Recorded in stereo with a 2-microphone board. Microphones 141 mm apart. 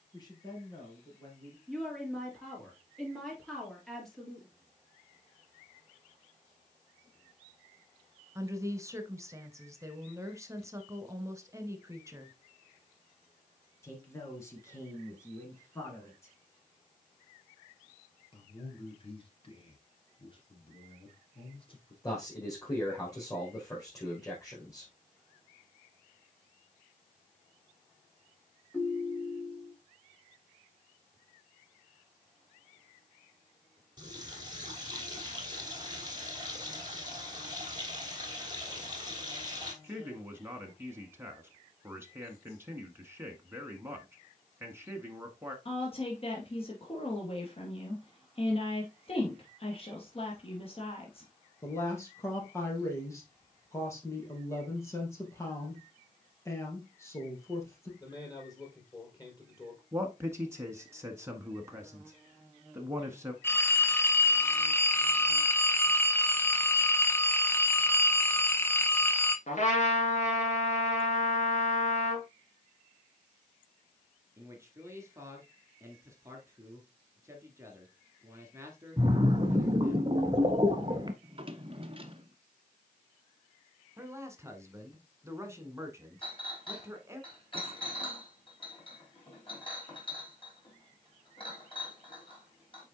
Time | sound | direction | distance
0.1 | a man speaking | 30° left (ahead or behind) | 3.5 m
1.7 | a woman speaking | 5° left (ahead or behind) | 3.5 m
8.3 | a woman speaking | 20° right (ahead or behind) | 1.3 m
13.8 | a man speaking | 20° left (ahead or behind) | 2.0 m
18.3 | a man speaking | 40° left (ahead or behind) | 3 m
22.0 | a man speaking | 20° left (ahead or behind) | 3.5 m
28.7 | a ringtone | 15° left (ahead or behind) | 1.7 m
34.0 | a running tap | 30° right (ahead or behind) | 3 m
39.8 | a man speaking | 15° right (ahead or behind) | 1.2 m
45.6 | a woman speaking | 45° left (ahead or behind) | 2.5 m
51.6 | a woman speaking | 20° left (ahead or behind) | 3.5 m
58.0 | a man speaking | 25° left (ahead or behind) | 4.5 m
59.9 | a man speaking | 20° right (ahead or behind) | 1.0 m
63.4 | a phone ringing | 15° left (ahead or behind) | 0.7 m
69.5 | a trumpet | 55° left (ahead or behind) | 3.5 m
74.4 | a man speaking | 20° right (ahead or behind) | 2 m
79.0 | a splash | 35° right (ahead or behind) | 0.9 m
81.2 | a drawer | 40° right (ahead or behind) | 0.8 m
84.0 | a man speaking | 20° right (ahead or behind) | 1.4 m
86.2 | a clink | 40° left (ahead or behind) | 4.5 m